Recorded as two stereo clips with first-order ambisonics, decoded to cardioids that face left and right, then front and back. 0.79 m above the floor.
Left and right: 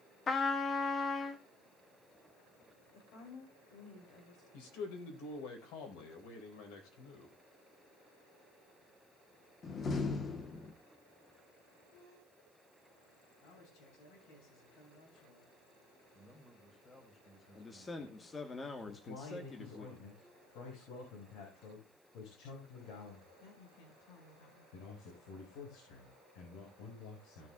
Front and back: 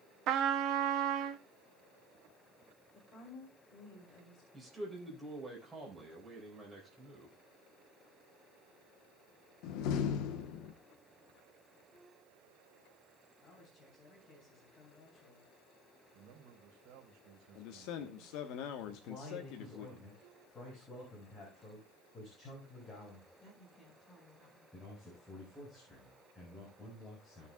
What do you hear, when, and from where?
0.3 s a trumpet: 150° left, 1.1 m
2.9 s a woman speaking: 55° left, 3 m
4.5 s a man speaking: 95° left, 4.5 m
9.6 s a door slam: 25° left, 1.1 m
13.4 s a man speaking: 65° left, 7 m
16.1 s a man speaking: 165° left, 3 m
17.6 s a man speaking: 15° left, 1.1 m
18.9 s a man speaking: 65° left, 6 m
23.4 s a woman speaking: 75° left, 5.5 m
24.7 s a man speaking: 80° left, 5 m